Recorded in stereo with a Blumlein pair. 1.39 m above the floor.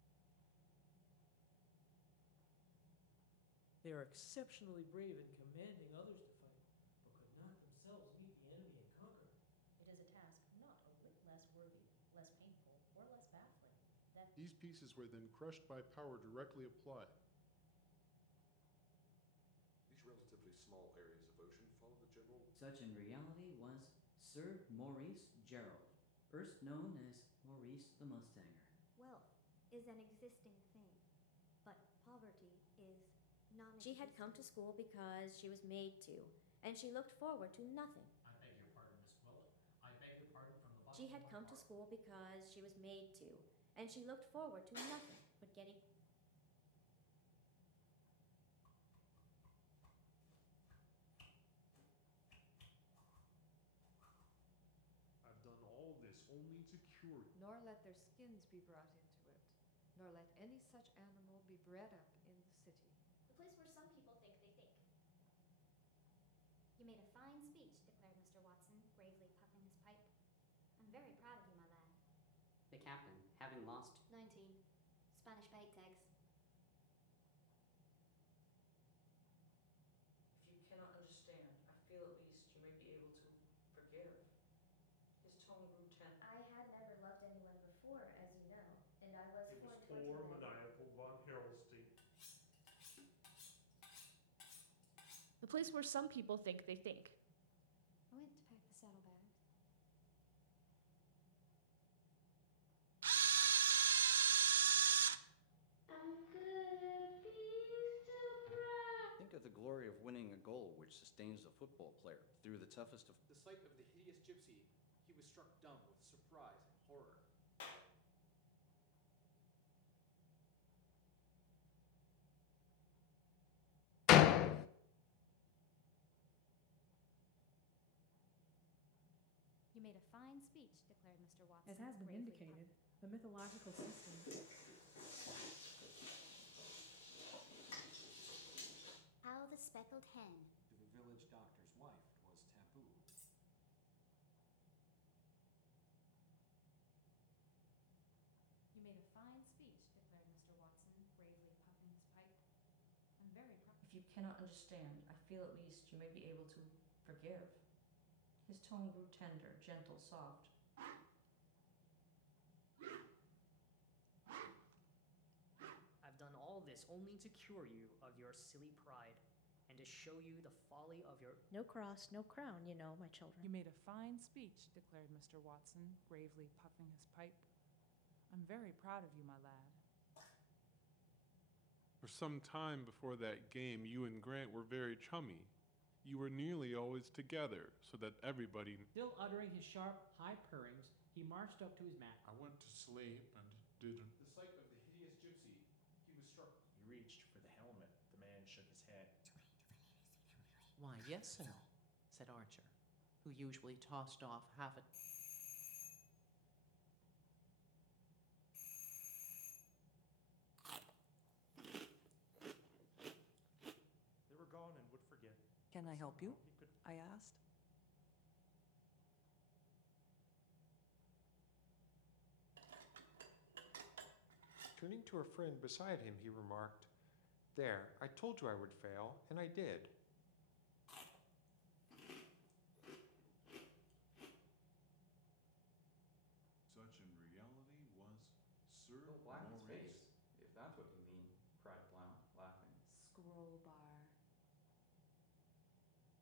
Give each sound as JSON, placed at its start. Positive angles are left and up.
{"t": 3.8, "sound": "a man speaking", "azimuth_deg": 20, "distance_m": 0.6}
{"t": 9.8, "sound": "a woman speaking", "azimuth_deg": -65, "distance_m": 1.4}
{"t": 14.4, "sound": "a man speaking", "azimuth_deg": -5, "distance_m": 1.2}
{"t": 19.9, "sound": "a man speaking", "azimuth_deg": 10, "distance_m": 4.0}
{"t": 22.6, "sound": "a man speaking", "azimuth_deg": 25, "distance_m": 1.8}
{"t": 29.0, "sound": "a woman speaking", "azimuth_deg": 10, "distance_m": 1.8}
{"t": 33.8, "sound": "a woman speaking", "azimuth_deg": 50, "distance_m": 1.1}
{"t": 38.2, "sound": "a man speaking", "azimuth_deg": 55, "distance_m": 8.0}
{"t": 40.9, "sound": "a woman speaking", "azimuth_deg": -20, "distance_m": 2.0}
{"t": 44.7, "sound": "breaking glass", "azimuth_deg": 70, "distance_m": 6.5}
{"t": 48.6, "sound": "a whoosh", "azimuth_deg": 35, "distance_m": 4.5}
{"t": 55.2, "sound": "a man speaking", "azimuth_deg": 45, "distance_m": 1.4}
{"t": 57.3, "sound": "a woman speaking", "azimuth_deg": 10, "distance_m": 2.0}
{"t": 63.3, "sound": "a woman speaking", "azimuth_deg": 45, "distance_m": 4.5}
{"t": 66.8, "sound": "a woman speaking", "azimuth_deg": -20, "distance_m": 3.0}
{"t": 72.7, "sound": "a man speaking", "azimuth_deg": 15, "distance_m": 3.0}
{"t": 74.1, "sound": "a woman speaking", "azimuth_deg": -5, "distance_m": 3.0}
{"t": 80.3, "sound": "a woman speaking", "azimuth_deg": 60, "distance_m": 7.5}
{"t": 86.2, "sound": "a woman speaking", "azimuth_deg": 70, "distance_m": 2.5}
{"t": 89.5, "sound": "a man speaking", "azimuth_deg": 60, "distance_m": 4.5}
{"t": 92.0, "sound": "cutlery clinking", "azimuth_deg": 35, "distance_m": 2.0}
{"t": 95.4, "sound": "a woman speaking", "azimuth_deg": -60, "distance_m": 0.6}
{"t": 98.1, "sound": "a woman speaking", "azimuth_deg": 40, "distance_m": 1.7}
{"t": 103.0, "sound": "a camera shutter", "azimuth_deg": -65, "distance_m": 0.5}
{"t": 105.9, "sound": "singing", "azimuth_deg": 35, "distance_m": 2.5}
{"t": 109.2, "sound": "a man speaking", "azimuth_deg": 35, "distance_m": 1.0}
{"t": 113.3, "sound": "a man speaking", "azimuth_deg": -10, "distance_m": 3.5}
{"t": 117.6, "sound": "a clap", "azimuth_deg": 55, "distance_m": 2.5}
{"t": 124.1, "sound": "a door slam", "azimuth_deg": 35, "distance_m": 0.6}
{"t": 129.7, "sound": "a woman speaking", "azimuth_deg": 30, "distance_m": 1.2}
{"t": 131.7, "sound": "a woman speaking", "azimuth_deg": -5, "distance_m": 1.3}
{"t": 133.4, "sound": "footsteps", "azimuth_deg": 60, "distance_m": 6.5}
{"t": 139.2, "sound": "a woman speaking", "azimuth_deg": 65, "distance_m": 0.8}
{"t": 140.7, "sound": "a man speaking", "azimuth_deg": -40, "distance_m": 2.0}
{"t": 143.1, "sound": "cutlery clinking", "azimuth_deg": 10, "distance_m": 2.5}
{"t": 148.7, "sound": "a woman speaking", "azimuth_deg": 60, "distance_m": 1.7}
{"t": 153.8, "sound": "a woman speaking", "azimuth_deg": -45, "distance_m": 1.9}
{"t": 160.8, "sound": "a whoosh", "azimuth_deg": -55, "distance_m": 0.8}
{"t": 166.0, "sound": "a man speaking", "azimuth_deg": 0, "distance_m": 1.6}
{"t": 171.5, "sound": "a woman speaking", "azimuth_deg": 10, "distance_m": 0.8}
{"t": 173.4, "sound": "a woman speaking", "azimuth_deg": -45, "distance_m": 0.6}
{"t": 180.2, "sound": "frying", "azimuth_deg": 55, "distance_m": 6.0}
{"t": 182.0, "sound": "a man speaking", "azimuth_deg": -5, "distance_m": 0.5}
{"t": 188.9, "sound": "a man speaking", "azimuth_deg": -50, "distance_m": 0.9}
{"t": 192.2, "sound": "a man speaking", "azimuth_deg": -50, "distance_m": 1.3}
{"t": 194.2, "sound": "a man speaking", "azimuth_deg": 60, "distance_m": 2.5}
{"t": 196.8, "sound": "a man speaking", "azimuth_deg": 10, "distance_m": 2.5}
{"t": 199.2, "sound": "whispering", "azimuth_deg": 5, "distance_m": 1.1}
{"t": 200.8, "sound": "a woman speaking", "azimuth_deg": -10, "distance_m": 1.1}
{"t": 204.9, "sound": "a doorbell", "azimuth_deg": 40, "distance_m": 1.0}
{"t": 210.6, "sound": "chewing", "azimuth_deg": -15, "distance_m": 0.7}
{"t": 214.3, "sound": "a man speaking", "azimuth_deg": 20, "distance_m": 1.4}
{"t": 215.7, "sound": "a woman speaking", "azimuth_deg": 25, "distance_m": 0.7}
{"t": 222.6, "sound": "dishes clattering", "azimuth_deg": -60, "distance_m": 1.2}
{"t": 224.8, "sound": "a man speaking", "azimuth_deg": 50, "distance_m": 0.8}
{"t": 230.9, "sound": "chewing", "azimuth_deg": 20, "distance_m": 2.0}
{"t": 236.7, "sound": "a man speaking", "azimuth_deg": 5, "distance_m": 2.5}
{"t": 239.1, "sound": "a man speaking", "azimuth_deg": 10, "distance_m": 4.0}
{"t": 242.8, "sound": "a woman speaking", "azimuth_deg": 30, "distance_m": 1.4}